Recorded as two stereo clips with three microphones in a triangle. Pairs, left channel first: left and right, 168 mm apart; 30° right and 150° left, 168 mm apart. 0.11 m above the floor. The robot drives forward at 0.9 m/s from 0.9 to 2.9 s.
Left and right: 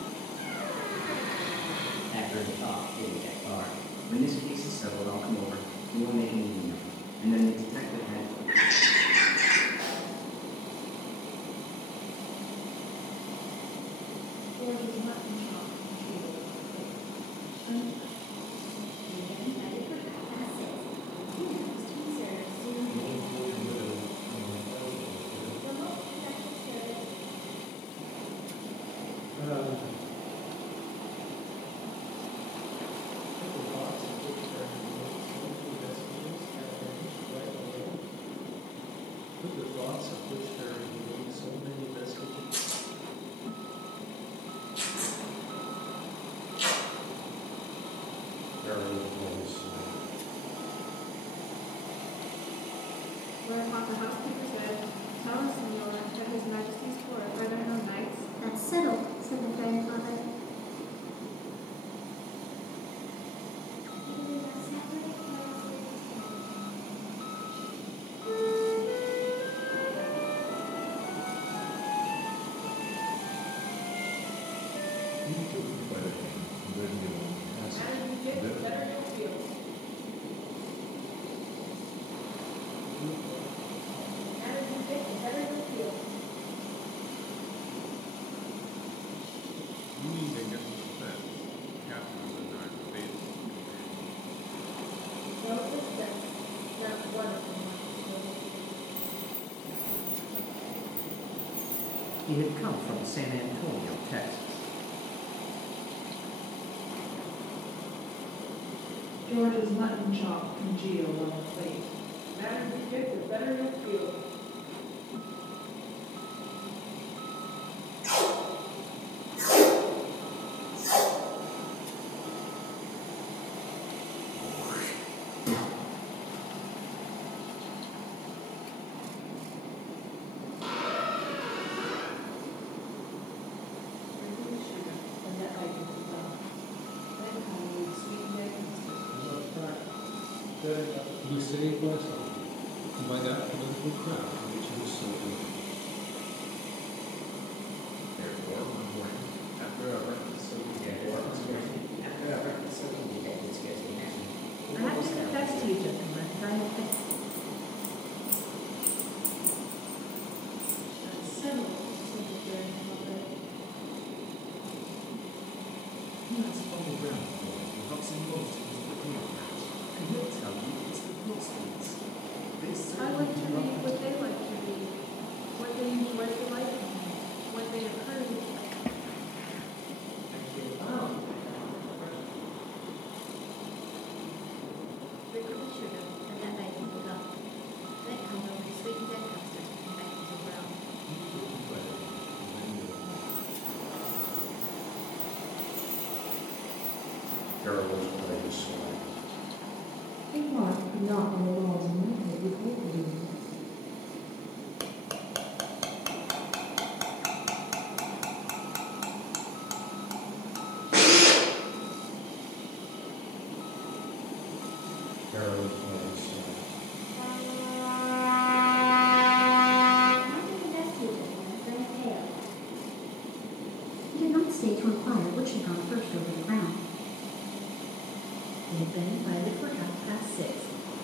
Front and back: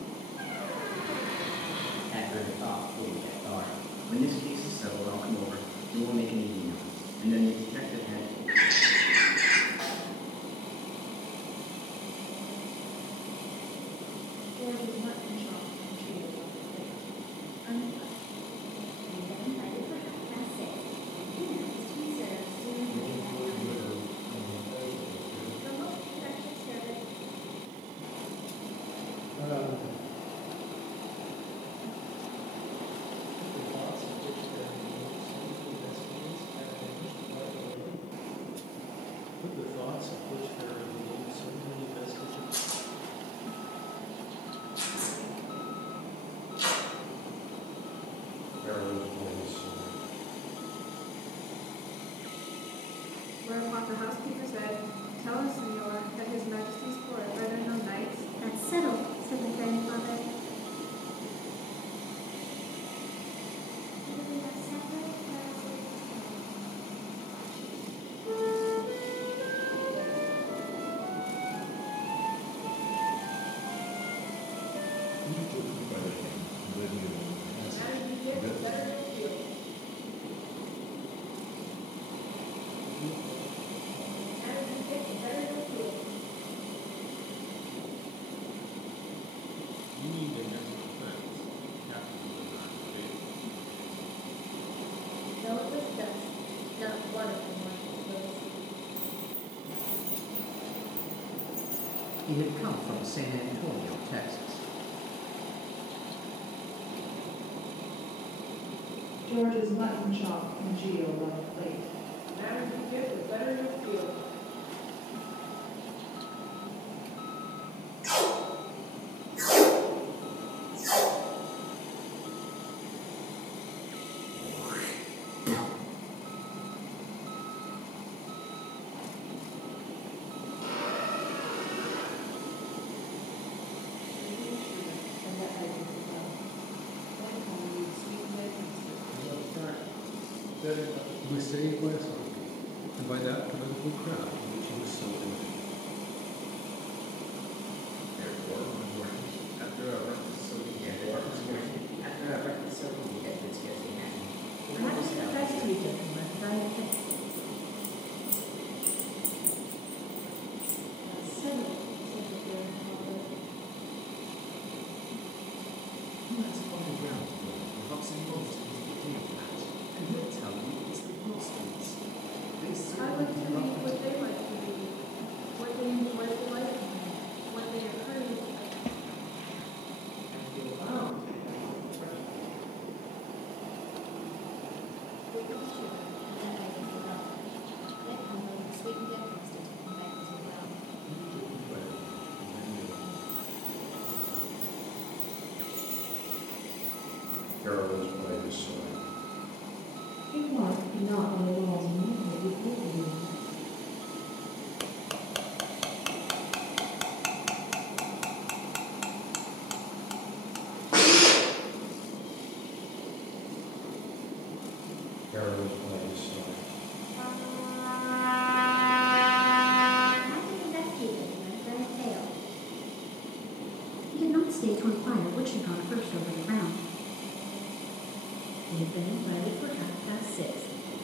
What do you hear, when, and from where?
0.4 s a squeak: 90° left, 3 m; by 2.0 s 105° left, 3 m
2.1 s a man speaking: 75° left, 2.5 m; by 3.8 s 90° left, 2.5 m
4.1 s a man speaking: 90° left, 1.6 m
8.5 s a bird: 135° left, 1.1 m
9.8 s a snare drum: 120° right, 3.5 m
14.6 s a woman speaking: 65° left, 2.5 m
19.1 s a woman speaking: 45° left, 2.5 m
22.9 s a man speaking: 35° left, 1.8 m
25.6 s a woman speaking: 120° right, 2.5 m
29.4 s laughter: 10° right, 1.5 m
33.4 s a man speaking: 170° right, 2.5 m
39.4 s a man speaking: 45° right, 1.3 m
42.5 s tearing paper: 35° left, 2 m
48.6 s a man speaking: 35° left, 3 m
53.4 s a woman speaking: 100° left, 1.2 m
58.4 s a woman speaking: 35° left, 1.3 m
64.0 s a woman speaking: 60° left, 3.5 m
68.2 s a flute: 105° left, 1.1 m
75.2 s a man speaking: 40° right, 1.6 m
77.6 s a woman speaking: 65° right, 1.4 m
82.8 s a man speaking: 40° right, 1.2 m
84.3 s a woman speaking: 150° right, 3 m
90.0 s a man speaking: 160° left, 1.2 m
95.4 s a woman speaking: 125° right, 2 m
99.0 s keys jangling: 170° right, 2 m
102.3 s a man speaking: 140° left, 1.2 m
109.3 s a woman speaking: 15° left, 2.5 m
112.2 s a woman speaking: 150° right, 3 m
118.0 s tape being pulled: 60° left, 1.8 m
124.3 s throat clearing: 90° left, 1.7 m
130.6 s a squeak: straight ahead, 1.4 m
134.2 s a woman speaking: 25° left, 2.5 m
139.1 s a man speaking: 135° right, 1.4 m
141.2 s a man speaking: 85° right, 1.3 m
148.2 s a man speaking: 75° left, 2 m
150.8 s a man speaking: 80° left, 2.5 m
154.8 s a woman speaking: 10° left, 1.5 m
156.9 s keys jangling: 120° left, 1.2 m
161.0 s a woman speaking: 175° left, 2.5 m
166.3 s a man speaking: 125° left, 1.6 m
173.0 s a woman speaking: 10° left, 1.3 m
178.7 s a splash: 10° left, 0.7 m
180.3 s a man speaking: 125° left, 2.5 m
185.3 s a woman speaking: 165° left, 1.2 m
191.1 s a man speaking: 110° left, 1.7 m
193.3 s keys jangling: 160° right, 2 m
197.6 s a man speaking: 130° left, 1.7 m
200.3 s a woman speaking: 50° right, 1.7 m
204.8 s cutlery clinking: 120° right, 0.7 m
210.9 s a drill: 95° right, 2.5 m
215.3 s a man speaking: 85° right, 3.5 m
217.2 s a trumpet: 35° left, 2.5 m
220.2 s a woman speaking: 110° right, 1.8 m
224.1 s a woman speaking: 50° left, 1.3 m
228.7 s a woman speaking: 50° right, 1.4 m